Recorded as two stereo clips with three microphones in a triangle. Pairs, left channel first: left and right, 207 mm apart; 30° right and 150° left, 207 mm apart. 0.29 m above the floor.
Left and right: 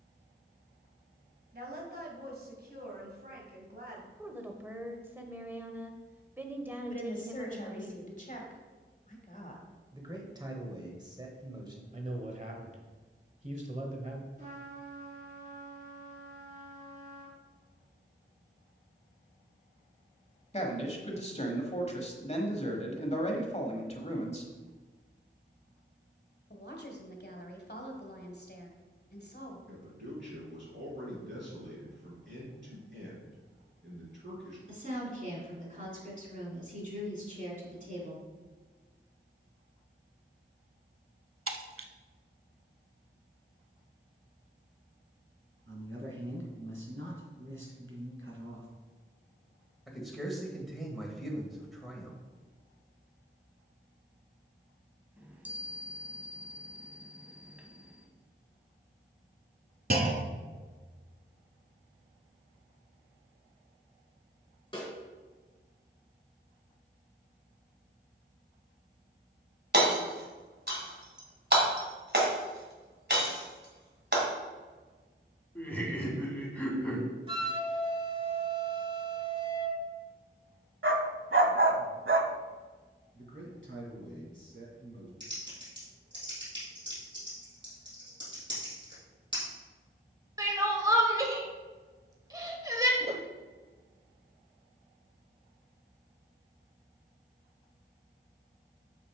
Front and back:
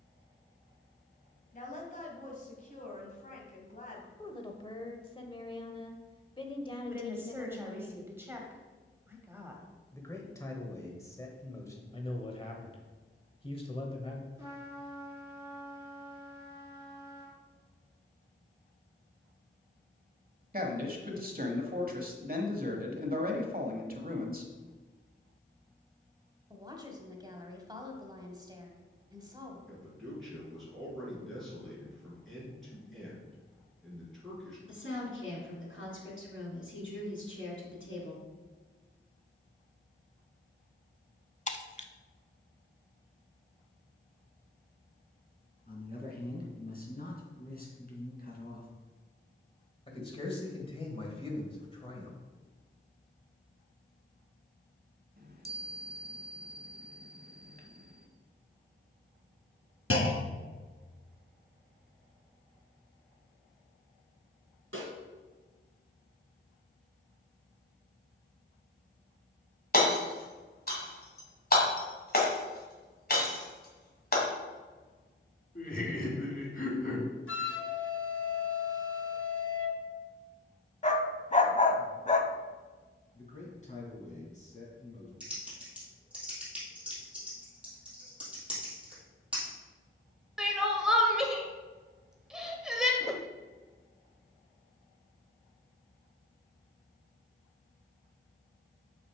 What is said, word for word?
Now let thy voice secure and frank and glad. Poor little bird, said Mariana, bending down but in his search I received a check. My God. The great tidal wave set in motion. I know what happened. He used to let them have... Cavendish could discern the fortress, then deserted and already falling into ruins. The watchers in the gallery followed the lion's stare and saw... Cappadocia was already desolated from end to end. In the Turkish... A sound came from the conscript's room as he drew his chair to the table. On the other hand, we must not risk being cut off. I could scarcely contain my feelings of triumph. The great tidal wave set in motion. They don't love me. They...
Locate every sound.
1.5 s a woman speaking: 70° right, 2 m
4.2 s a woman speaking: 25° right, 0.9 m
6.9 s a woman speaking: 80° left, 1.5 m
9.9 s a man speaking: 75° right, 1.0 m
11.9 s a man speaking: 70° right, 1.1 m
14.4 s a trumpet: 135° right, 3.5 m
20.5 s a man speaking: 135° left, 1.2 m
26.5 s a woman speaking: 85° left, 1.3 m
29.7 s a man speaking: 120° right, 3.5 m
34.7 s a woman speaking: 40° right, 3 m
41.5 s breaking glass: 90° right, 0.7 m
45.7 s a man speaking: 75° right, 3 m
49.9 s a man speaking: straight ahead, 1.6 m
55.2 s a chime: 170° right, 0.9 m
59.9 s a clunk: 40° right, 0.9 m
64.7 s a snare drum: 155° left, 2.5 m
69.7 s hammering: 65° right, 1.8 m
75.5 s laughter: 10° left, 2.5 m
77.3 s a flute: 20° right, 1.1 m
80.8 s a dog barking: 85° right, 0.7 m
83.1 s a man speaking: 80° right, 3 m
85.2 s typing on a keyboard: 125° right, 3.5 m
90.4 s crying: 125° right, 1.1 m
93.0 s a whoosh: 115° right, 0.5 m